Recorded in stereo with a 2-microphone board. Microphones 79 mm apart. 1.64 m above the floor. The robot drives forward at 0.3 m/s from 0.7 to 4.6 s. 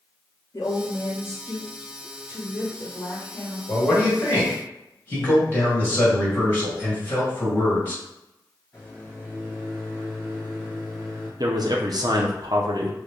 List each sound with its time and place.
0.5 s a woman speaking: 45° left (ahead or behind), 1.6 m; by 3.6 s 30° left (ahead or behind), 2.5 m
3.7 s a man speaking: 30° left (ahead or behind), 2.5 m; by 8.0 s 25° left (ahead or behind), 2.5 m
8.7 s a microwave: 25° left (ahead or behind), 2.5 m
11.4 s a man speaking: 55° right (ahead or behind), 0.7 m